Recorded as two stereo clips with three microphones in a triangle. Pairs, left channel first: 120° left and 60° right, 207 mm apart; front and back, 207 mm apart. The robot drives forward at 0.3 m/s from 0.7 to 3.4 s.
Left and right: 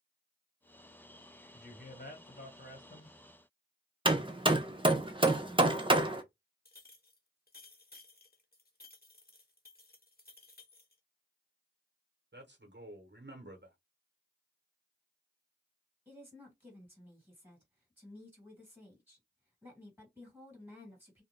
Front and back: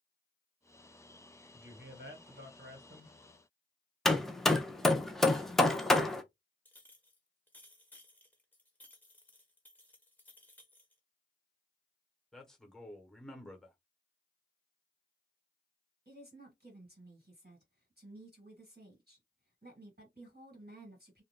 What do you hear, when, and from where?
1.5 s a man speaking: 150° left, 1.0 m; by 3.1 s 160° left, 1.5 m
4.0 s hammering: 85° right, 0.5 m
6.7 s a clink: 80° left, 0.8 m
12.3 s a man speaking: 90° right, 1.0 m
16.1 s a woman speaking: 140° right, 1.8 m